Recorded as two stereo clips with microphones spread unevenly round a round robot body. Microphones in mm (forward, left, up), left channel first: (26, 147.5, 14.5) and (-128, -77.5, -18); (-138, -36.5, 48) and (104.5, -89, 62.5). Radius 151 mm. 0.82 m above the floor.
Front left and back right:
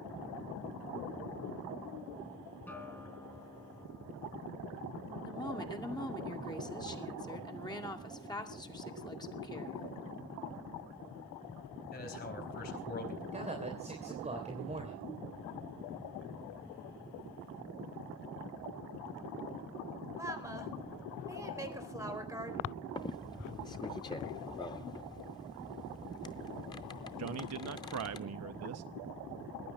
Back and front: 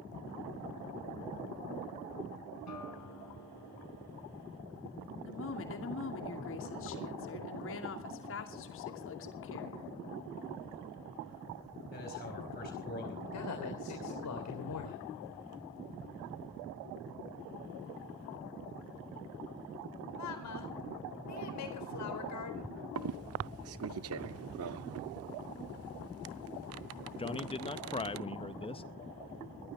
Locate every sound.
2.7 s a guitar: 140° left, 4 m
5.2 s a woman speaking: 135° left, 2.5 m
11.9 s a man speaking: 110° left, 5 m
13.3 s a man speaking: 170° left, 3.5 m
20.2 s a woman speaking: 155° left, 4 m
22.9 s a squeak: 10° right, 0.5 m
27.2 s a man speaking: 125° right, 0.6 m